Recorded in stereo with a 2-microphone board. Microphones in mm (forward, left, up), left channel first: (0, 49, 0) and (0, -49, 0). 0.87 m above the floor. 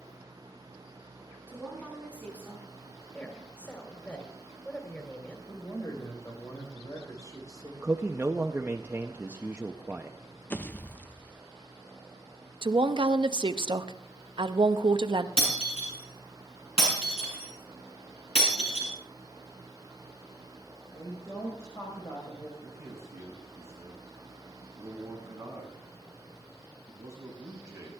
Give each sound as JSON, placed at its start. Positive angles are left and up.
{"t": 1.5, "sound": "a woman speaking", "side_deg": 15, "distance_m": 7.5}
{"t": 3.1, "sound": "a woman speaking", "side_deg": 20, "distance_m": 2.5}
{"t": 5.5, "sound": "a man speaking", "side_deg": 30, "distance_m": 3.5}
{"t": 7.8, "sound": "a man speaking", "side_deg": -15, "distance_m": 0.6}
{"t": 10.5, "sound": "a pop", "side_deg": 15, "distance_m": 0.9}
{"t": 12.6, "sound": "a woman speaking", "side_deg": -55, "distance_m": 0.8}
{"t": 15.4, "sound": "breaking glass", "side_deg": 75, "distance_m": 6.0}
{"t": 20.9, "sound": "a woman speaking", "side_deg": 30, "distance_m": 4.0}
{"t": 22.6, "sound": "a man speaking", "side_deg": -30, "distance_m": 5.5}